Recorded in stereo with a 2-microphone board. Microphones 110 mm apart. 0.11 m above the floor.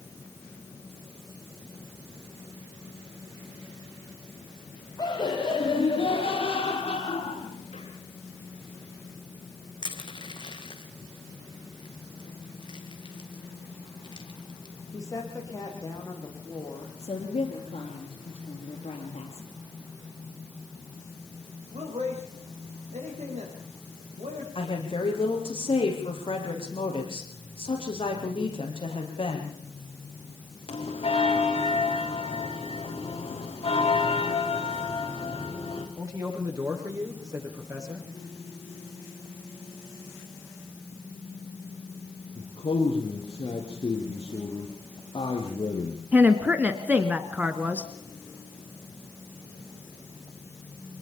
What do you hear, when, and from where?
5.0 s laughter: 40° left (ahead or behind), 5 m; by 7.9 s 70° left (ahead or behind), 4.5 m
9.8 s crushing: 45° left (ahead or behind), 3 m
14.9 s a woman speaking: 30° left (ahead or behind), 6.5 m
17.0 s a woman speaking: 65° left (ahead or behind), 4 m
21.7 s a man speaking: 80° right, 7.5 m
24.6 s a woman speaking: 50° left (ahead or behind), 6.5 m
30.7 s a bell: 60° left (ahead or behind), 5 m
36.0 s a man speaking: 30° right (ahead or behind), 6 m
42.4 s a man speaking: 50° left (ahead or behind), 3.5 m
46.1 s a woman speaking: 15° right (ahead or behind), 1.4 m